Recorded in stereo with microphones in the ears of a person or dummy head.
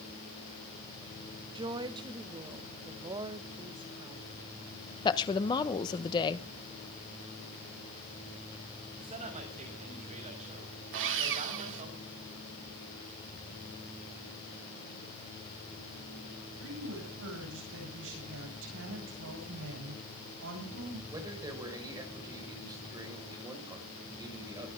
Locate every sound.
1.6 s a woman speaking: 20° right (ahead or behind), 1.9 m
5.0 s a woman speaking: 25° left (ahead or behind), 1.0 m
9.0 s a man speaking: 35° right (ahead or behind), 7 m
10.9 s sawing: 60° right (ahead or behind), 2 m
16.6 s a woman speaking: 65° right (ahead or behind), 9 m
21.1 s a man speaking: 15° right (ahead or behind), 5.5 m